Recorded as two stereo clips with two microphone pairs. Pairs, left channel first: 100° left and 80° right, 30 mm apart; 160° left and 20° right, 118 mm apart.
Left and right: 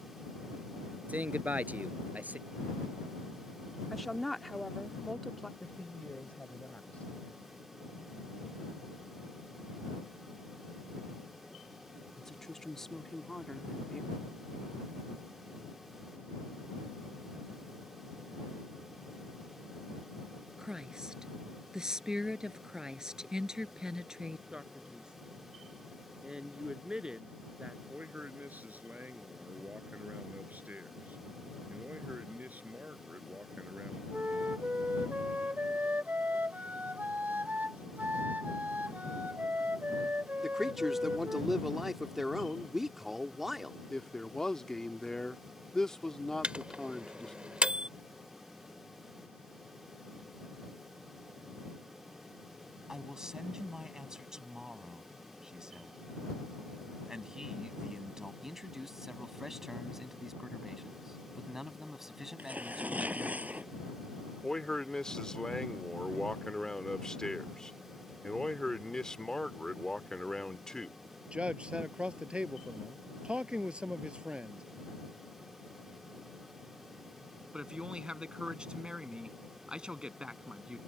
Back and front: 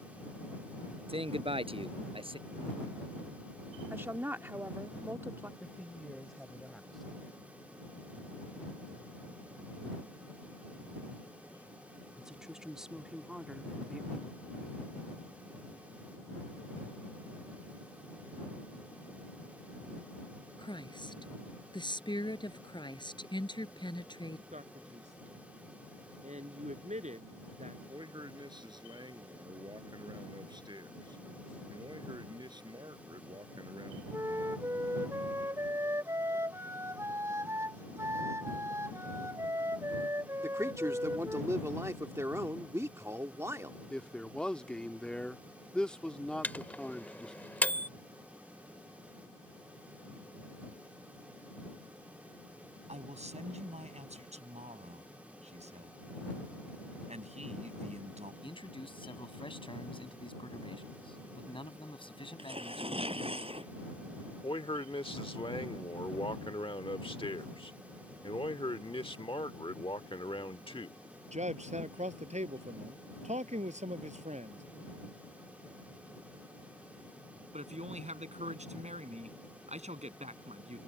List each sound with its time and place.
1.1 s a man speaking: 55° right; by 2.4 s 60° right
3.9 s a woman speaking: 20° left
5.6 s a man speaking: 75° left
12.2 s a woman speaking: 65° left
20.6 s a woman speaking: 150° right
24.5 s a man speaking: 20° right
27.9 s a man speaking: 70° right
34.1 s a flute: 85° right
40.4 s a man speaking: 15° right
43.9 s a man speaking: 100° left
46.4 s a microwave: 125° right
52.9 s a man speaking: 15° right
58.4 s a man speaking: 155° right
62.4 s tearing paper: 55° right
64.4 s a man speaking: 160° left
71.3 s a man speaking: 30° right
77.5 s a man speaking: 25° right